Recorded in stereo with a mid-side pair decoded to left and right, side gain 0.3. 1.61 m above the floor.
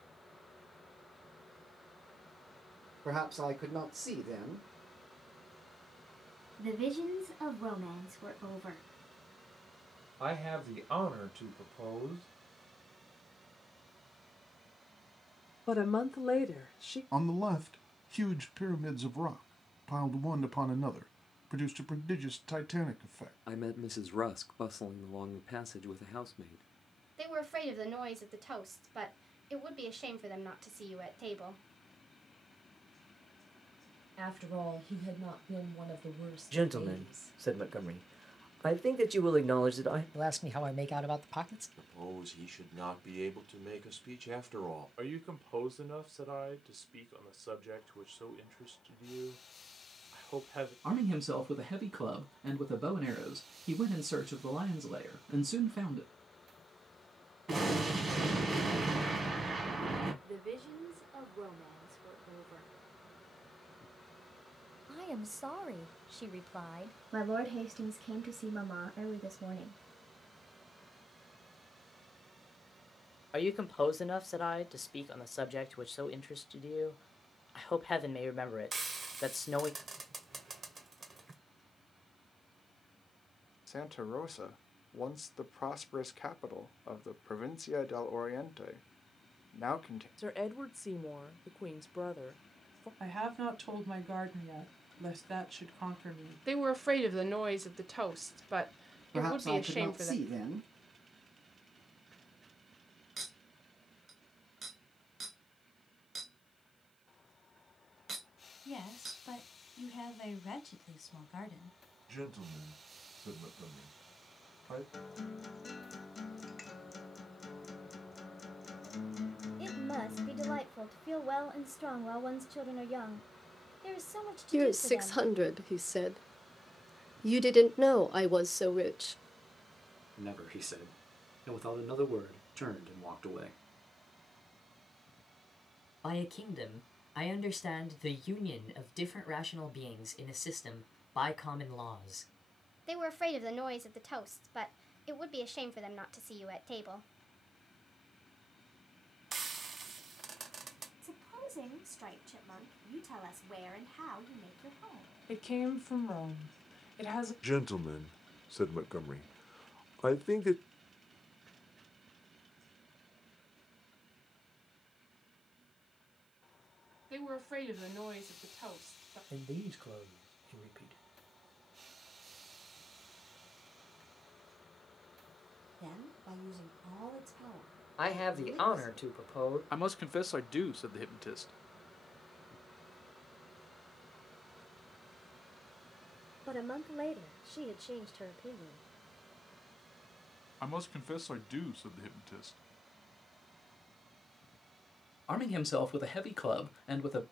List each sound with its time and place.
3.0 s a man speaking: 70° right, 1.1 m
6.6 s a woman speaking: 55° right, 1.4 m
10.2 s a man speaking: 60° right, 1.1 m
15.7 s a woman speaking: 45° left, 0.5 m
17.1 s a man speaking: 15° right, 0.8 m
23.5 s a man speaking: 65° left, 0.6 m
27.2 s a woman speaking: 60° right, 1.2 m
34.2 s a woman speaking: 70° right, 1.6 m
36.5 s a man speaking: 45° right, 0.8 m
40.1 s a man speaking: 15° right, 0.7 m
41.8 s a man speaking: 65° right, 0.9 m
45.0 s a man speaking: 65° right, 0.9 m
50.8 s a man speaking: 50° right, 1.2 m
57.5 s an explosion: 60° right, 1.5 m
60.2 s a woman speaking: 70° right, 1.1 m
64.9 s a woman speaking: 20° right, 0.7 m
67.1 s a woman speaking: 60° right, 1.8 m
73.3 s a man speaking: 45° left, 0.6 m
78.7 s frying: 60° right, 1.0 m
83.7 s a man speaking: 55° left, 0.6 m
90.2 s a woman speaking: 20° left, 0.5 m
93.0 s a woman speaking: 60° right, 1.4 m
96.5 s a woman speaking: 35° right, 0.7 m
99.1 s a man speaking: 55° right, 1.4 m
103.2 s a clink: 60° right, 1.8 m
108.7 s a woman speaking: 65° left, 1.1 m
112.1 s a man speaking: 65° right, 1.7 m
114.9 s a guitar: 45° left, 0.8 m
119.6 s a woman speaking: 10° right, 0.7 m
124.5 s a woman speaking: straight ahead, 0.5 m
130.2 s a man speaking: 60° right, 1.6 m
136.0 s a man speaking: 60° left, 1.0 m
142.9 s a woman speaking: 15° right, 0.7 m
149.3 s frying: 70° right, 0.6 m
151.0 s a woman speaking: 60° right, 1.5 m
155.3 s a woman speaking: 60° left, 0.9 m
157.4 s a man speaking: 25° left, 0.5 m
167.1 s a woman speaking: 65° right, 1.6 m
169.3 s a man speaking: 60° right, 1.1 m
175.8 s a woman speaking: 60° right, 1.4 m
178.0 s a man speaking: 65° left, 0.8 m
179.7 s a man speaking: 50° left, 0.5 m
186.5 s a woman speaking: 15° right, 0.6 m
190.6 s a man speaking: 30° left, 0.7 m
195.3 s a man speaking: 60° left, 0.9 m